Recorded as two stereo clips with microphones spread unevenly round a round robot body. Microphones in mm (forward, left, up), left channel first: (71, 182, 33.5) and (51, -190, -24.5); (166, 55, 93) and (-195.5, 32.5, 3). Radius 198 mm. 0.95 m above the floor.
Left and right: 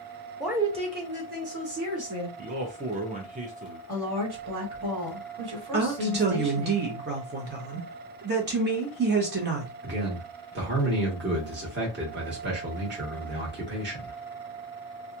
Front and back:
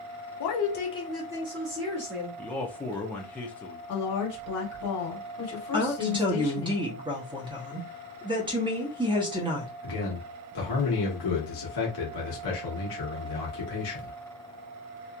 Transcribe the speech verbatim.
Why are you taking the thing so seriously? We all four went hastily. A large black ball, which at first I ought to tell you indeed, Ralph went on, that to me he has denied. Again, the harmony of goods is affected by the special nature of the occupation.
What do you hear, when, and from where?
0.4 s a woman speaking: 15° right, 0.8 m; by 2.3 s 135° right, 1.6 m
2.4 s a man speaking: 105° right, 0.6 m
3.9 s a woman speaking: 50° right, 1.7 m
5.7 s a woman speaking: 125° right, 0.8 m
9.8 s a man speaking: 35° right, 1.2 m